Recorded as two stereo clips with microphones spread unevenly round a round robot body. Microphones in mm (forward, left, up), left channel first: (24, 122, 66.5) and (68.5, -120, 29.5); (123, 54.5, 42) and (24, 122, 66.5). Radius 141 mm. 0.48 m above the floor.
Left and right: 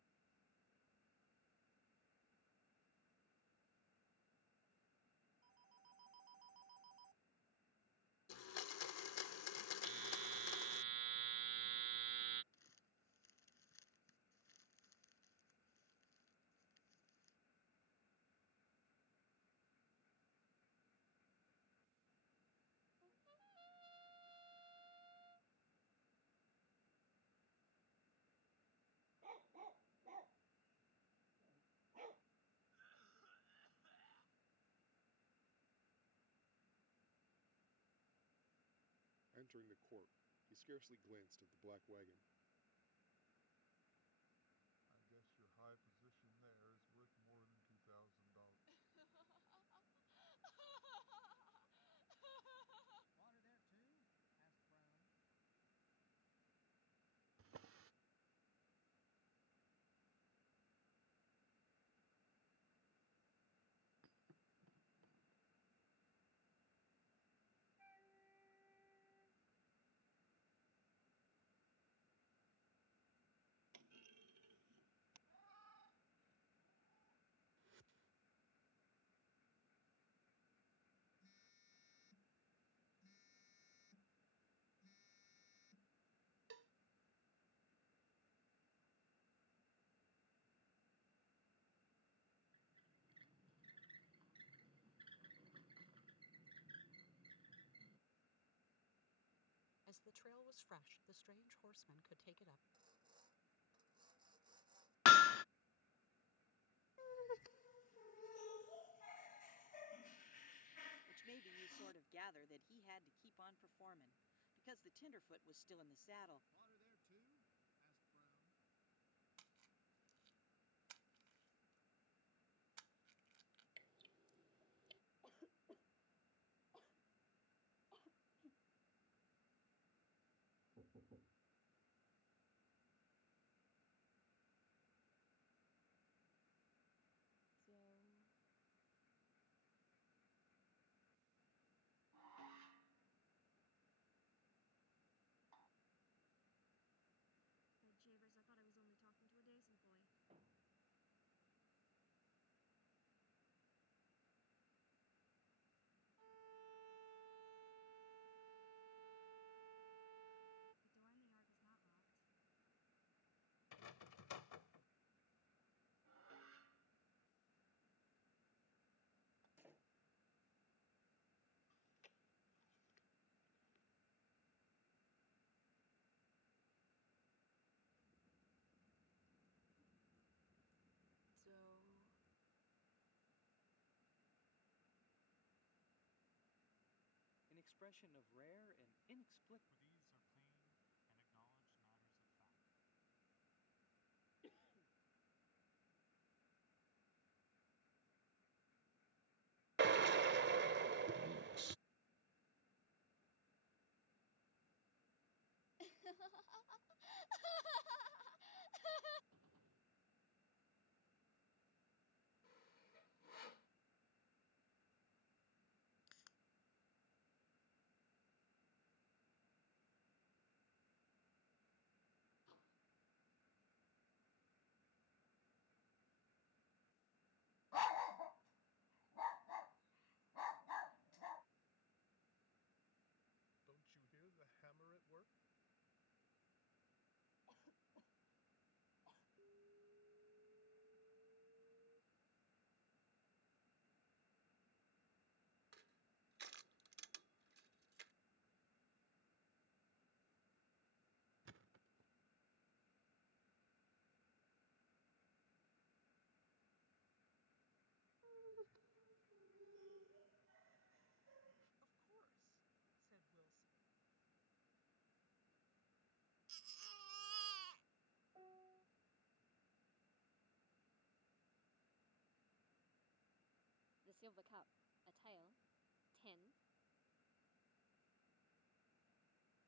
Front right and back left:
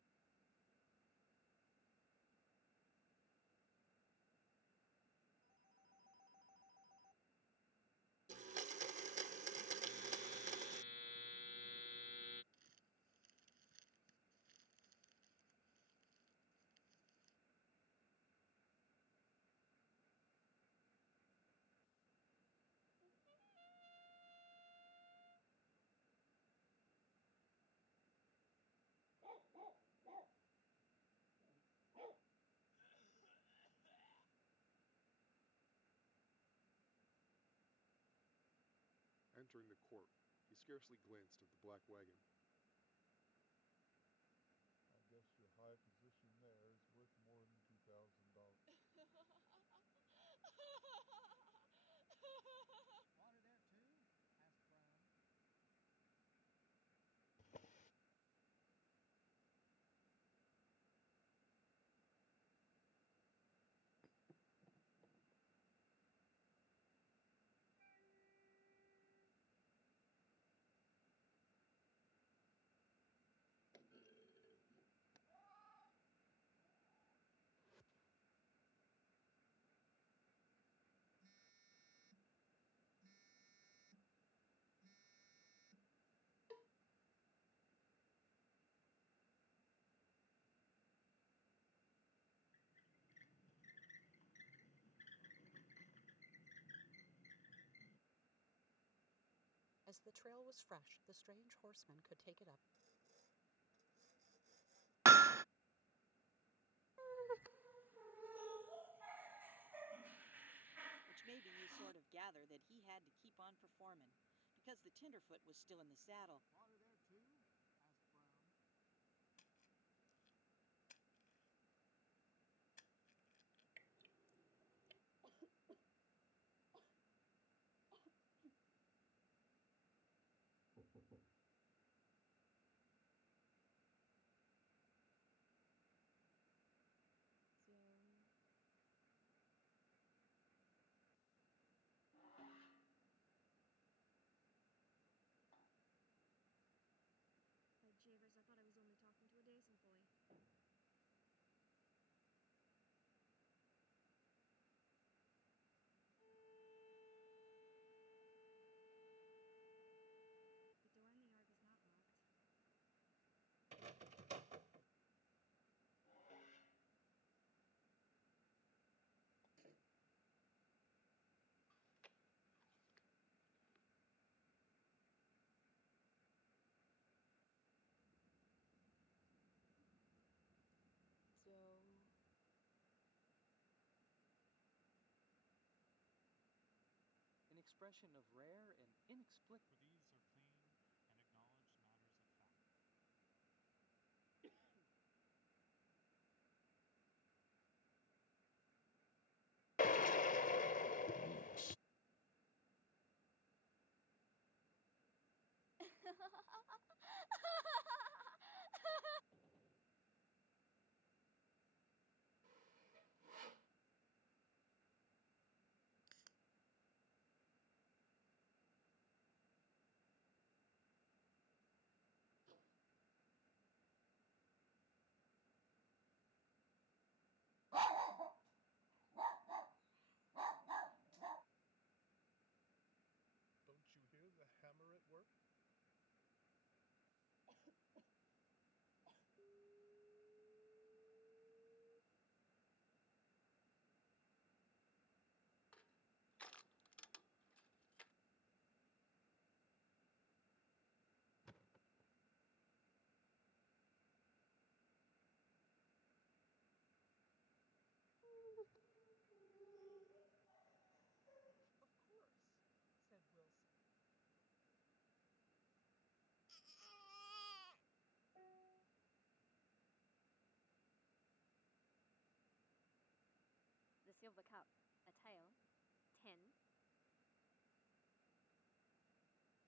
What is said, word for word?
Entering the court, he scarcely glanced at the black wagon. I guess your high position there is worth more than two thousand dollars. Water there too? Asked Brown. As the trail was fresh, the strange horseman could take it up. Which maybe you sort of gather that he had to keep on performing, because the tenderfoot was still in the saddle. Water there too? Asked Brown. Shavers, I thought I was only talking to a day's employee. The door in the yard was not locked. So an expression of rare and inexplicable. For these are plain and acknowledged matters of fact. Don't you hear the hammer at work? Wilson. The silver cup, a tail, ten.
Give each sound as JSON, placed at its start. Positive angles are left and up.
{"t": 5.4, "sound": "a phone ringing", "azimuth_deg": -140}
{"t": 8.3, "sound": "a blender", "azimuth_deg": 125}
{"t": 9.8, "sound": "a buzzer", "azimuth_deg": -95}
{"t": 12.5, "sound": "crumpling", "azimuth_deg": 180}
{"t": 23.0, "sound": "a trumpet", "azimuth_deg": -155}
{"t": 29.2, "sound": "a dog barking", "azimuth_deg": -145}
{"t": 32.7, "sound": "a cough", "azimuth_deg": -50}
{"t": 39.3, "sound": "a man speaking", "azimuth_deg": -100}
{"t": 44.9, "sound": "a man speaking", "azimuth_deg": -80}
{"t": 48.7, "sound": "laughter", "azimuth_deg": 115}
{"t": 53.2, "sound": "a man speaking", "azimuth_deg": 155}
{"t": 57.4, "sound": "a drawer", "azimuth_deg": -40}
{"t": 64.0, "sound": "a thud", "azimuth_deg": -125}
{"t": 67.8, "sound": "a flute", "azimuth_deg": -165}
{"t": 73.7, "sound": "a clunk", "azimuth_deg": -115}
{"t": 75.3, "sound": "a cat meowing", "azimuth_deg": -120}
{"t": 77.6, "sound": "a whoosh", "azimuth_deg": -120}
{"t": 81.2, "sound": "a phone buzzing", "azimuth_deg": 165}
{"t": 86.5, "sound": "a cowbell", "azimuth_deg": -130}
{"t": 92.5, "sound": "a squeak", "azimuth_deg": -5}
{"t": 99.9, "sound": "a woman speaking", "azimuth_deg": 80}
{"t": 102.7, "sound": "sawing", "azimuth_deg": -155}
{"t": 105.0, "sound": "hammering", "azimuth_deg": 70}
{"t": 107.0, "sound": "laughter", "azimuth_deg": 55}
{"t": 111.1, "sound": "a man speaking", "azimuth_deg": 150}
{"t": 116.5, "sound": "a man speaking", "azimuth_deg": -135}
{"t": 119.4, "sound": "a splash", "azimuth_deg": -70}
{"t": 123.8, "sound": "dripping", "azimuth_deg": -135}
{"t": 125.2, "sound": "a cough", "azimuth_deg": -165}
{"t": 130.8, "sound": "knocking", "azimuth_deg": -135}
{"t": 137.6, "sound": "a woman speaking", "azimuth_deg": 175}
{"t": 142.1, "sound": "dishes clattering", "azimuth_deg": -85}
{"t": 147.8, "sound": "a woman speaking", "azimuth_deg": 150}
{"t": 150.3, "sound": "a thud", "azimuth_deg": -150}
{"t": 156.2, "sound": "a violin", "azimuth_deg": -75}
{"t": 160.8, "sound": "a woman speaking", "azimuth_deg": 130}
{"t": 163.7, "sound": "a rattle", "azimuth_deg": 115}
{"t": 166.1, "sound": "dishes clattering", "azimuth_deg": -50}
{"t": 169.6, "sound": "a door slam", "azimuth_deg": -165}
{"t": 171.7, "sound": "chewing", "azimuth_deg": 35}
{"t": 177.9, "sound": "a crack", "azimuth_deg": -165}
{"t": 181.4, "sound": "a woman speaking", "azimuth_deg": -65}
{"t": 187.5, "sound": "a man speaking", "azimuth_deg": 130}
{"t": 189.7, "sound": "a man speaking", "azimuth_deg": 120}
{"t": 194.4, "sound": "a cough", "azimuth_deg": 170}
{"t": 199.8, "sound": "a drill", "azimuth_deg": -30}
{"t": 205.8, "sound": "laughter", "azimuth_deg": 60}
{"t": 209.3, "sound": "a gunshot", "azimuth_deg": -125}
{"t": 212.4, "sound": "sawing", "azimuth_deg": 160}
{"t": 216.1, "sound": "a pop", "azimuth_deg": 150}
{"t": 222.5, "sound": "a microwave", "azimuth_deg": 140}
{"t": 227.7, "sound": "a dog barking", "azimuth_deg": 100}
{"t": 233.7, "sound": "a man speaking", "azimuth_deg": 150}
{"t": 237.5, "sound": "a cough", "azimuth_deg": 130}
{"t": 239.4, "sound": "an alarm", "azimuth_deg": -135}
{"t": 245.7, "sound": "crushing", "azimuth_deg": -100}
{"t": 251.4, "sound": "a thud", "azimuth_deg": -115}
{"t": 258.2, "sound": "laughter", "azimuth_deg": -80}
{"t": 261.8, "sound": "a woman speaking", "azimuth_deg": -120}
{"t": 266.5, "sound": "a baby crying", "azimuth_deg": -120}
{"t": 268.4, "sound": "a piano", "azimuth_deg": -155}
{"t": 274.1, "sound": "a woman speaking", "azimuth_deg": -60}